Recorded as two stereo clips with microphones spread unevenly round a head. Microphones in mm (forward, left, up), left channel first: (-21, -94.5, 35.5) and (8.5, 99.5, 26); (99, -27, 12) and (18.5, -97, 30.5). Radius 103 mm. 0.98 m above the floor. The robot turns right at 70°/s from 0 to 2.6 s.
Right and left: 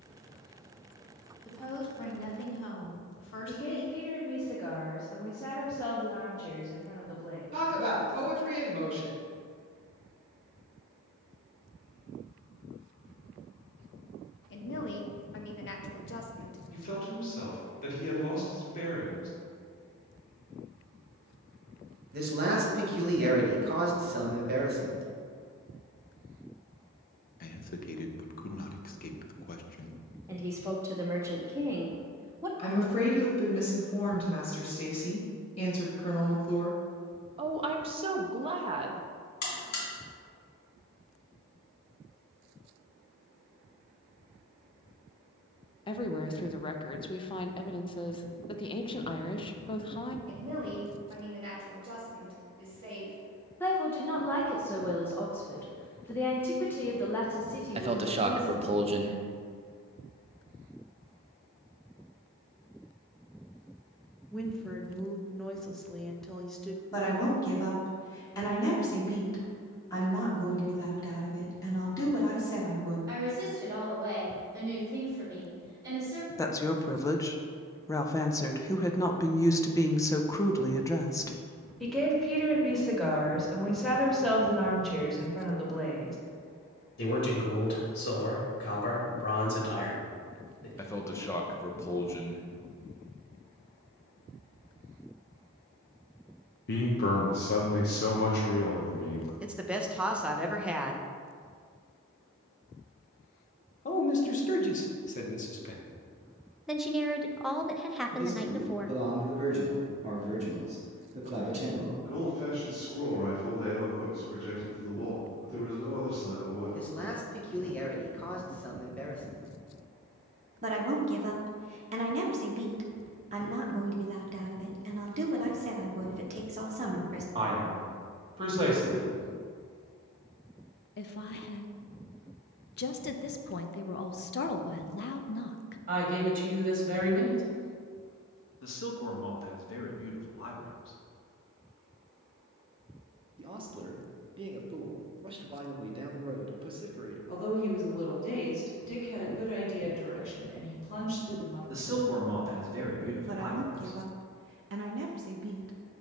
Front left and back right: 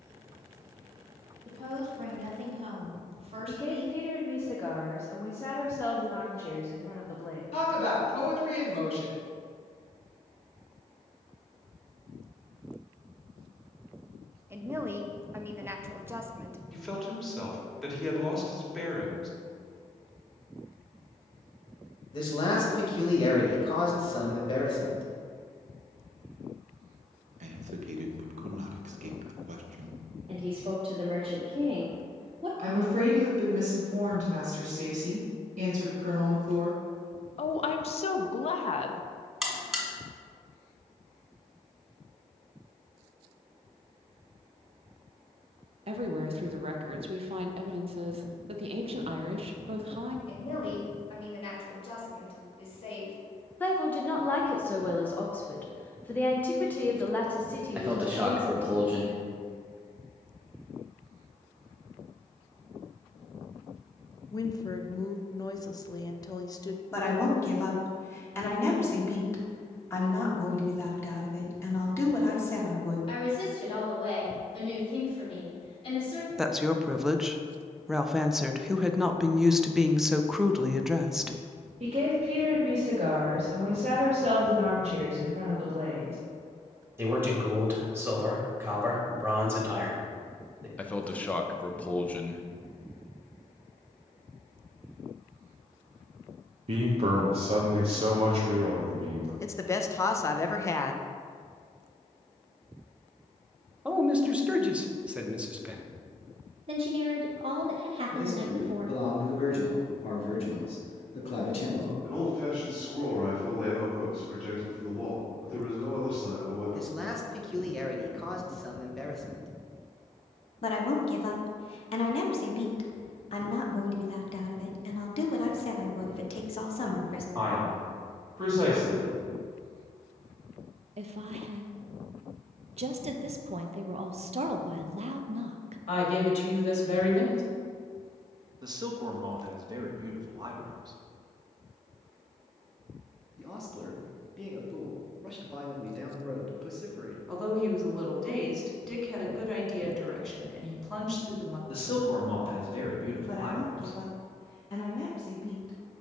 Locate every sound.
1.4 s a woman speaking: 165° left, 1.4 m; by 4.0 s 115° right, 1.4 m
3.5 s a woman speaking: 25° right, 1.0 m
7.5 s a woman speaking: 20° left, 2.5 m
14.5 s a woman speaking: 65° right, 0.8 m
16.7 s a man speaking: 45° right, 1.9 m
22.1 s a man speaking: 60° left, 1.3 m
27.4 s a man speaking: 145° right, 0.6 m
30.3 s a woman speaking: 160° left, 1.1 m
32.6 s a woman speaking: 155° right, 1.7 m
37.4 s a woman speaking: 20° left, 0.7 m
39.4 s a buzzer: 55° right, 1.9 m
45.9 s a woman speaking: 160° right, 0.5 m
50.3 s a woman speaking: 20° left, 2 m
53.6 s a woman speaking: 20° right, 0.8 m
57.8 s a man speaking: 135° left, 0.7 m
64.3 s a woman speaking: 10° right, 0.7 m
66.9 s a woman speaking: 25° right, 1.9 m
73.1 s a woman speaking: 10° left, 2.5 m
76.4 s a woman speaking: 35° right, 0.5 m
81.8 s a woman speaking: 170° left, 1.5 m
87.0 s a man speaking: 65° right, 1.8 m
90.8 s a man speaking: 25° right, 0.7 m
96.7 s a man speaking: 120° right, 0.8 m
99.4 s a man speaking: straight ahead, 0.6 m
103.8 s a man speaking: 55° right, 0.9 m
106.7 s a woman speaking: 170° left, 0.5 m
108.1 s a man speaking: 25° left, 2.5 m
112.0 s a man speaking: 35° right, 2 m
116.7 s a man speaking: 20° right, 0.8 m
120.6 s a woman speaking: 30° left, 1.1 m
127.3 s a man speaking: 145° left, 1.4 m
131.0 s a woman speaking: 125° right, 0.6 m
135.9 s a woman speaking: 30° left, 1.6 m
138.6 s a man speaking: 85° right, 1.1 m
143.4 s a man speaking: 115° left, 0.9 m
147.3 s a woman speaking: 45° right, 2.5 m
151.7 s a man speaking: 5° left, 1.6 m
153.3 s a woman speaking: 95° left, 0.6 m